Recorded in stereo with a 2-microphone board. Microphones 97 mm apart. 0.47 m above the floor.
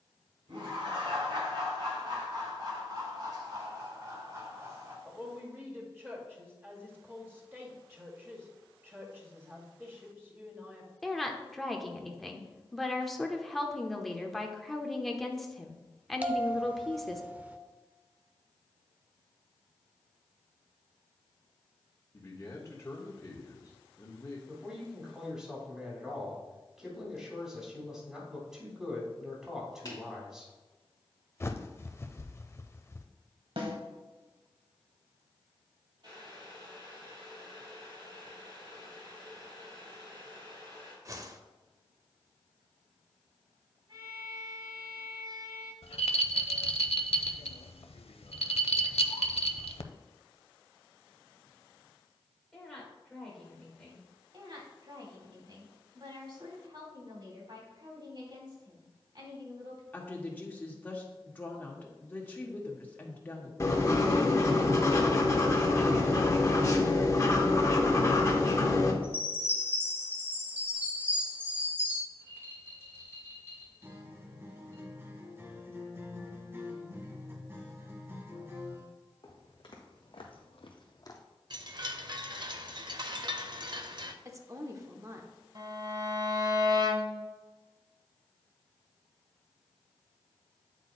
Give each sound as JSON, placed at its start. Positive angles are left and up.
{"t": 0.5, "sound": "laughter", "side_deg": -65, "distance_m": 2.5}
{"t": 5.0, "sound": "a woman speaking", "side_deg": -25, "distance_m": 2.0}
{"t": 11.0, "sound": "a woman speaking", "side_deg": 0, "distance_m": 0.9}
{"t": 16.2, "sound": "a bell", "side_deg": -15, "distance_m": 0.6}
{"t": 22.1, "sound": "a man speaking", "side_deg": 30, "distance_m": 1.2}
{"t": 24.5, "sound": "a man speaking", "side_deg": -5, "distance_m": 3.5}
{"t": 29.9, "sound": "a finger snap", "side_deg": 40, "distance_m": 3.5}
{"t": 31.4, "sound": "a bird", "side_deg": 25, "distance_m": 0.5}
{"t": 33.6, "sound": "a snare drum", "side_deg": -70, "distance_m": 1.6}
{"t": 36.0, "sound": "boiling", "side_deg": -50, "distance_m": 3.5}
{"t": 41.0, "sound": "a whoosh", "side_deg": -35, "distance_m": 0.7}
{"t": 43.9, "sound": "a violin", "side_deg": -55, "distance_m": 3.5}
{"t": 45.8, "sound": "a rattle", "side_deg": 85, "distance_m": 0.5}
{"t": 52.5, "sound": "a woman speaking", "side_deg": 5, "distance_m": 2.5}
{"t": 54.3, "sound": "a woman speaking", "side_deg": -50, "distance_m": 2.5}
{"t": 59.9, "sound": "a woman speaking", "side_deg": 20, "distance_m": 1.3}
{"t": 63.6, "sound": "writing", "side_deg": 30, "distance_m": 1.1}
{"t": 69.0, "sound": "a chime", "side_deg": -20, "distance_m": 2.0}
{"t": 72.1, "sound": "a rattle", "side_deg": 30, "distance_m": 4.0}
{"t": 73.8, "sound": "a guitar", "side_deg": -25, "distance_m": 1.4}
{"t": 79.2, "sound": "footsteps", "side_deg": 45, "distance_m": 2.5}
{"t": 81.5, "sound": "a chime", "side_deg": -50, "distance_m": 0.6}
{"t": 84.2, "sound": "a woman speaking", "side_deg": -35, "distance_m": 0.9}
{"t": 85.5, "sound": "a violin", "side_deg": -45, "distance_m": 1.0}